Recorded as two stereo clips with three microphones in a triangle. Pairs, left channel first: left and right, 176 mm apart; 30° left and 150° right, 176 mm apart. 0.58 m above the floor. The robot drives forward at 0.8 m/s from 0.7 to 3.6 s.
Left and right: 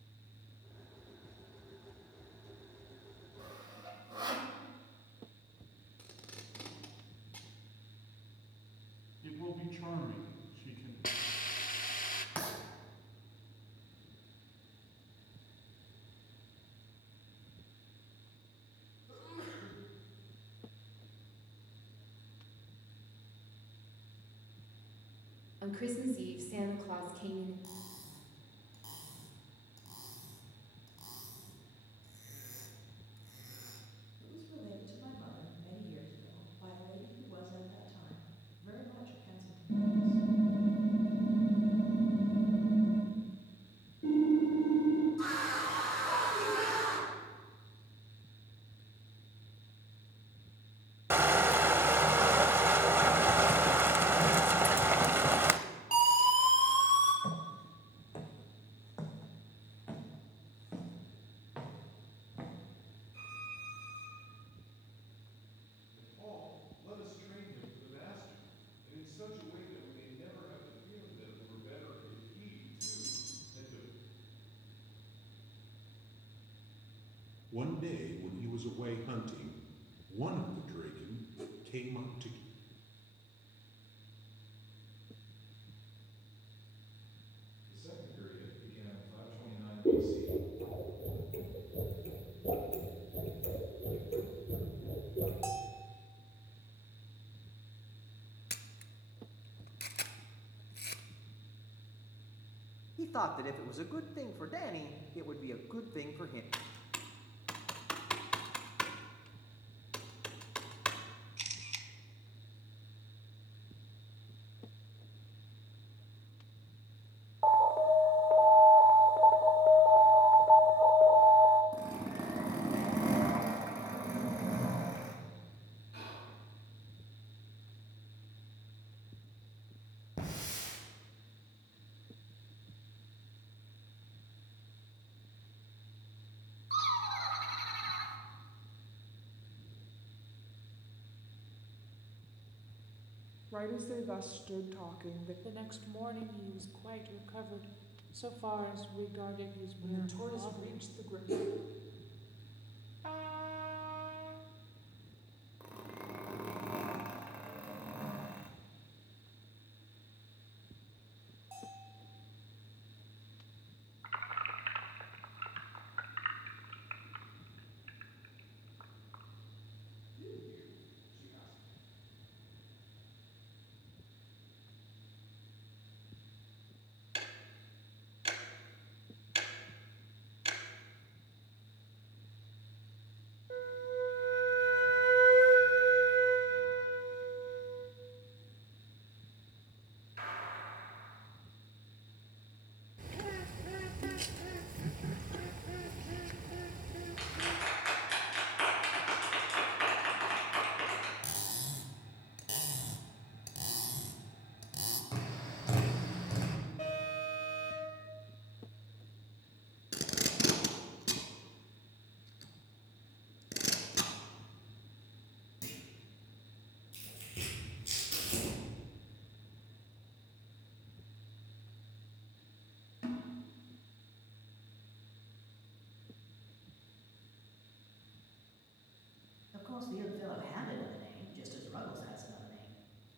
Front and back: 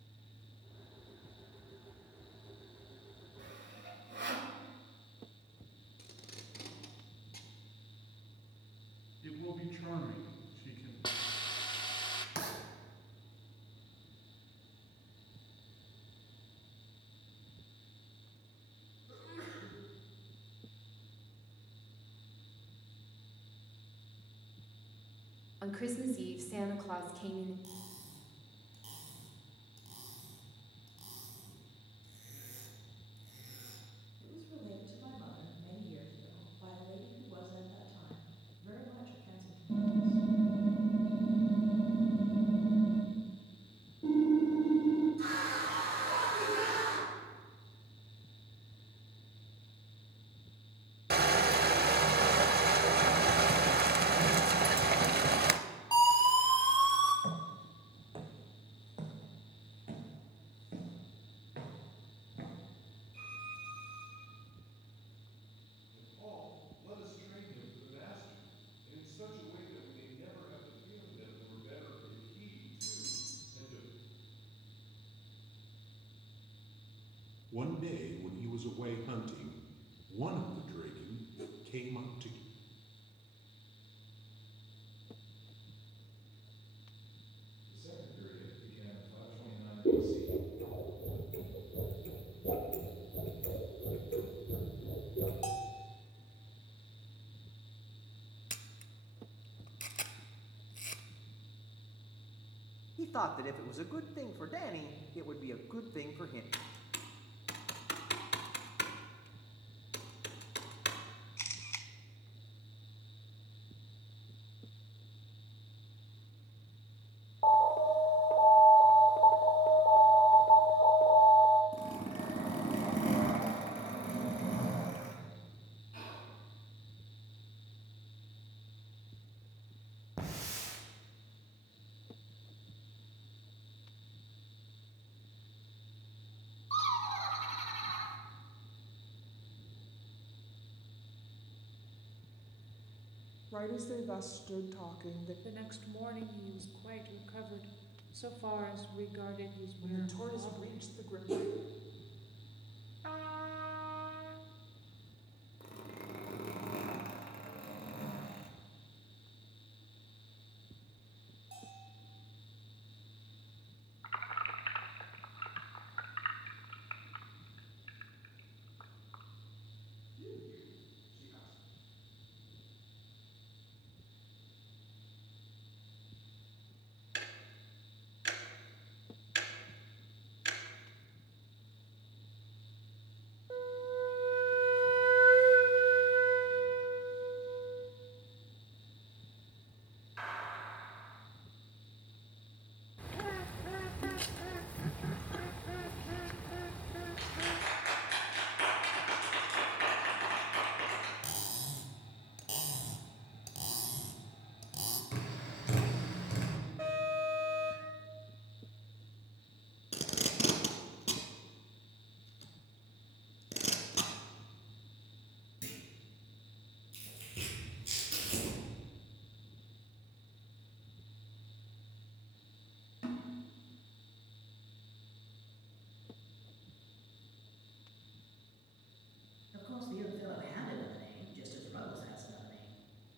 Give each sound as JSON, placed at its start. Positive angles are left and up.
{"t": 3.4, "sound": "sawing", "azimuth_deg": -155, "distance_m": 1.7}
{"t": 6.0, "sound": "tape being pulled", "azimuth_deg": 10, "distance_m": 1.4}
{"t": 9.2, "sound": "a man speaking", "azimuth_deg": 25, "distance_m": 4.5}
{"t": 11.0, "sound": "a hiss", "azimuth_deg": 85, "distance_m": 0.8}
{"t": 12.3, "sound": "writing", "azimuth_deg": 10, "distance_m": 3.5}
{"t": 19.1, "sound": "a sneeze", "azimuth_deg": 30, "distance_m": 4.5}
{"t": 25.6, "sound": "a woman speaking", "azimuth_deg": -60, "distance_m": 2.0}
{"t": 27.6, "sound": "cutlery clinking", "azimuth_deg": 160, "distance_m": 2.5}
{"t": 34.2, "sound": "a woman speaking", "azimuth_deg": 150, "distance_m": 5.5}
{"t": 39.7, "sound": "typing on a keyboard", "azimuth_deg": 95, "distance_m": 6.5}
{"t": 45.2, "sound": "a scream", "azimuth_deg": 180, "distance_m": 6.0}
{"t": 51.1, "sound": "crushing", "azimuth_deg": -170, "distance_m": 0.6}
{"t": 55.9, "sound": "a siren", "azimuth_deg": 90, "distance_m": 2.5}
{"t": 57.2, "sound": "footsteps", "azimuth_deg": 135, "distance_m": 1.7}
{"t": 63.1, "sound": "a violin", "azimuth_deg": 165, "distance_m": 6.0}
{"t": 65.9, "sound": "a man speaking", "azimuth_deg": 155, "distance_m": 8.0}
{"t": 72.8, "sound": "a bell", "azimuth_deg": -130, "distance_m": 2.5}
{"t": 77.5, "sound": "a man speaking", "azimuth_deg": -125, "distance_m": 1.6}
{"t": 81.4, "sound": "a whoosh", "azimuth_deg": 0, "distance_m": 1.9}
{"t": 87.7, "sound": "a man speaking", "azimuth_deg": 175, "distance_m": 8.0}
{"t": 89.8, "sound": "scissors", "azimuth_deg": 35, "distance_m": 2.5}
{"t": 95.4, "sound": "a bell", "azimuth_deg": -15, "distance_m": 1.1}
{"t": 98.5, "sound": "a camera shutter", "azimuth_deg": 70, "distance_m": 0.6}
{"t": 103.0, "sound": "a man speaking", "azimuth_deg": 65, "distance_m": 1.0}
{"t": 106.5, "sound": "typing on a keyboard", "azimuth_deg": 5, "distance_m": 1.0}
{"t": 111.4, "sound": "a camera shutter", "azimuth_deg": -45, "distance_m": 0.8}
{"t": 117.4, "sound": "an alarm", "azimuth_deg": -15, "distance_m": 1.3}
{"t": 121.7, "sound": "a zipper", "azimuth_deg": -20, "distance_m": 4.5}
{"t": 125.9, "sound": "whispering", "azimuth_deg": 70, "distance_m": 4.5}
{"t": 130.2, "sound": "a hiss", "azimuth_deg": 135, "distance_m": 5.5}
{"t": 136.7, "sound": "laughter", "azimuth_deg": 75, "distance_m": 1.9}
{"t": 143.5, "sound": "a woman speaking", "azimuth_deg": -20, "distance_m": 1.0}
{"t": 145.4, "sound": "a woman speaking", "azimuth_deg": -145, "distance_m": 1.1}
{"t": 149.8, "sound": "a woman speaking", "azimuth_deg": -35, "distance_m": 2.0}
{"t": 151.3, "sound": "a whoosh", "azimuth_deg": 120, "distance_m": 3.5}
{"t": 153.0, "sound": "a trumpet", "azimuth_deg": -135, "distance_m": 0.7}
{"t": 155.6, "sound": "a zipper", "azimuth_deg": -10, "distance_m": 1.3}
{"t": 161.5, "sound": "a bell", "azimuth_deg": -165, "distance_m": 4.5}
{"t": 164.0, "sound": "keys jangling", "azimuth_deg": -35, "distance_m": 0.8}
{"t": 170.2, "sound": "a man speaking", "azimuth_deg": 140, "distance_m": 4.5}
{"t": 177.2, "sound": "ticking", "azimuth_deg": -150, "distance_m": 1.2}
{"t": 183.5, "sound": "a flute", "azimuth_deg": -85, "distance_m": 0.9}
{"t": 190.2, "sound": "a gunshot", "azimuth_deg": -60, "distance_m": 2.0}
{"t": 193.0, "sound": "a bird", "azimuth_deg": -55, "distance_m": 0.5}
{"t": 197.2, "sound": "a clap", "azimuth_deg": 180, "distance_m": 8.5}
{"t": 201.2, "sound": "cutlery clinking", "azimuth_deg": 80, "distance_m": 1.4}
{"t": 205.1, "sound": "tapping", "azimuth_deg": 25, "distance_m": 3.0}
{"t": 206.8, "sound": "an alarm", "azimuth_deg": 135, "distance_m": 4.5}
{"t": 209.9, "sound": "tape being pulled", "azimuth_deg": 80, "distance_m": 1.3}
{"t": 215.6, "sound": "a clunk", "azimuth_deg": 20, "distance_m": 3.0}
{"t": 216.9, "sound": "tearing paper", "azimuth_deg": 150, "distance_m": 6.0}
{"t": 223.0, "sound": "a snare drum", "azimuth_deg": 60, "distance_m": 3.0}
{"t": 229.5, "sound": "a man speaking", "azimuth_deg": -165, "distance_m": 4.5}